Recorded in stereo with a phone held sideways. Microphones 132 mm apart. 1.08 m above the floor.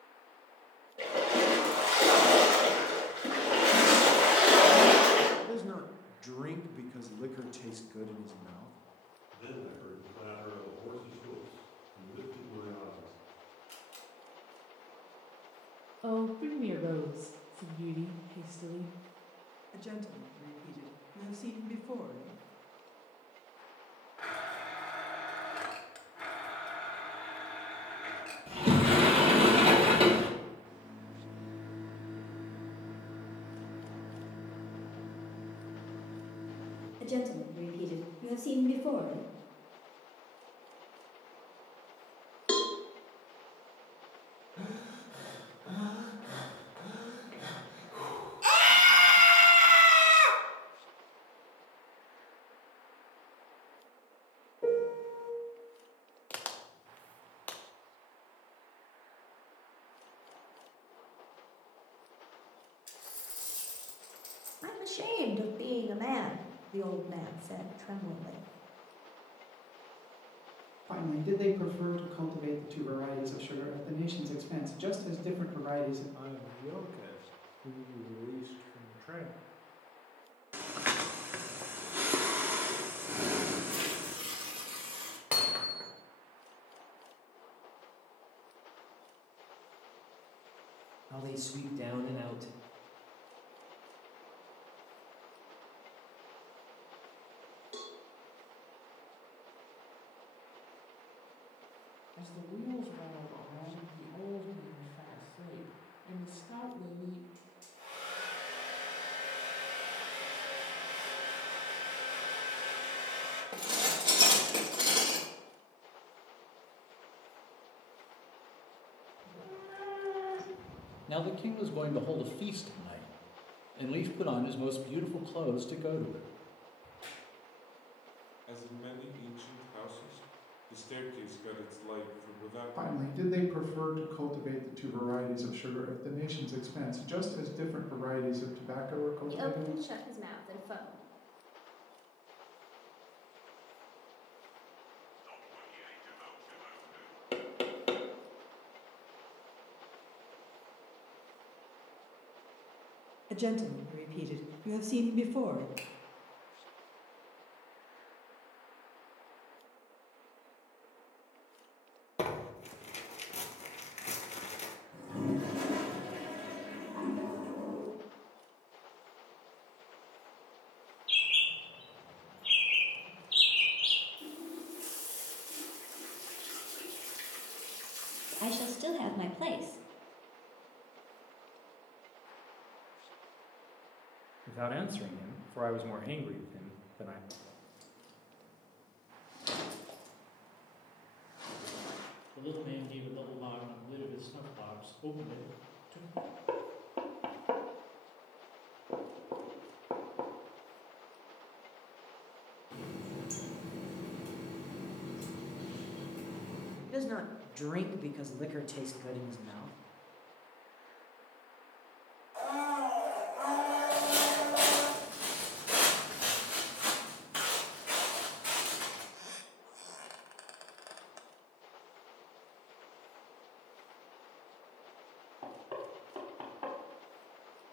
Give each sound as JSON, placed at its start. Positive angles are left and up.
{"t": 1.0, "sound": "a splash", "side_deg": -40, "distance_m": 2.5}
{"t": 3.3, "sound": "a splash", "side_deg": -10, "distance_m": 2.5}
{"t": 5.4, "sound": "a man speaking", "side_deg": 0, "distance_m": 0.7}
{"t": 9.3, "sound": "a man speaking", "side_deg": 50, "distance_m": 3.0}
{"t": 13.7, "sound": "a camera shutter", "side_deg": 55, "distance_m": 1.8}
{"t": 16.0, "sound": "a woman speaking", "side_deg": -50, "distance_m": 0.5}
{"t": 19.7, "sound": "a woman speaking", "side_deg": 5, "distance_m": 1.1}
{"t": 24.2, "sound": "a blender", "side_deg": 5, "distance_m": 1.3}
{"t": 28.5, "sound": "a sliding door", "side_deg": -45, "distance_m": 1.0}
{"t": 30.6, "sound": "a microwave", "side_deg": -10, "distance_m": 0.8}
{"t": 37.0, "sound": "a woman speaking", "side_deg": 60, "distance_m": 2.0}
{"t": 42.5, "sound": "a cowbell", "side_deg": 10, "distance_m": 0.7}
{"t": 44.6, "sound": "breathing", "side_deg": 10, "distance_m": 1.8}
{"t": 48.4, "sound": "a scream", "side_deg": -75, "distance_m": 1.2}
{"t": 54.6, "sound": "a piano", "side_deg": 5, "distance_m": 1.2}
{"t": 56.3, "sound": "a crack", "side_deg": 10, "distance_m": 0.7}
{"t": 62.9, "sound": "a dropped coin", "side_deg": -35, "distance_m": 1.5}
{"t": 64.6, "sound": "a woman speaking", "side_deg": -25, "distance_m": 0.7}
{"t": 70.9, "sound": "a man speaking", "side_deg": -45, "distance_m": 1.6}
{"t": 76.1, "sound": "a man speaking", "side_deg": -20, "distance_m": 0.7}
{"t": 80.5, "sound": "breathing", "side_deg": -15, "distance_m": 0.6}
{"t": 83.7, "sound": "tearing paper", "side_deg": -40, "distance_m": 1.0}
{"t": 85.3, "sound": "hammering", "side_deg": -10, "distance_m": 1.0}
{"t": 91.1, "sound": "a man speaking", "side_deg": -25, "distance_m": 1.3}
{"t": 97.7, "sound": "a cowbell", "side_deg": -55, "distance_m": 0.9}
{"t": 102.2, "sound": "a woman speaking", "side_deg": 40, "distance_m": 1.4}
{"t": 107.3, "sound": "a hair dryer", "side_deg": 75, "distance_m": 2.5}
{"t": 113.5, "sound": "dishes clattering", "side_deg": -35, "distance_m": 1.1}
{"t": 119.2, "sound": "a cat meowing", "side_deg": -25, "distance_m": 1.0}
{"t": 121.1, "sound": "a man speaking", "side_deg": 45, "distance_m": 0.8}
{"t": 126.8, "sound": "a crack", "side_deg": -40, "distance_m": 2.0}
{"t": 128.5, "sound": "a man speaking", "side_deg": 55, "distance_m": 1.2}
{"t": 132.8, "sound": "a man speaking", "side_deg": -25, "distance_m": 1.7}
{"t": 139.3, "sound": "a woman speaking", "side_deg": -30, "distance_m": 1.1}
{"t": 145.2, "sound": "whispering", "side_deg": -5, "distance_m": 0.5}
{"t": 147.3, "sound": "knocking", "side_deg": 50, "distance_m": 0.7}
{"t": 153.3, "sound": "a woman speaking", "side_deg": -55, "distance_m": 0.9}
{"t": 155.8, "sound": "a finger snap", "side_deg": -20, "distance_m": 0.9}
{"t": 162.2, "sound": "tearing paper", "side_deg": 55, "distance_m": 0.7}
{"t": 164.9, "sound": "a toilet flushing", "side_deg": -40, "distance_m": 1.6}
{"t": 171.1, "sound": "a bird", "side_deg": 5, "distance_m": 1.5}
{"t": 174.2, "sound": "a running tap", "side_deg": -25, "distance_m": 1.4}
{"t": 178.4, "sound": "a woman speaking", "side_deg": -50, "distance_m": 0.8}
{"t": 184.5, "sound": "a man speaking", "side_deg": -15, "distance_m": 0.8}
{"t": 187.3, "sound": "a whoosh", "side_deg": 30, "distance_m": 1.0}
{"t": 192.3, "sound": "a man speaking", "side_deg": 80, "distance_m": 1.5}
{"t": 196.2, "sound": "knocking", "side_deg": -50, "distance_m": 0.8}
{"t": 202.7, "sound": "a running tap", "side_deg": 65, "distance_m": 2.5}
{"t": 206.9, "sound": "a man speaking", "side_deg": 5, "distance_m": 0.9}
{"t": 212.3, "sound": "a blender", "side_deg": -15, "distance_m": 3.0}
{"t": 213.9, "sound": "footsteps", "side_deg": -15, "distance_m": 1.4}
{"t": 219.1, "sound": "a squeak", "side_deg": -25, "distance_m": 0.6}
{"t": 225.4, "sound": "knocking", "side_deg": -45, "distance_m": 1.6}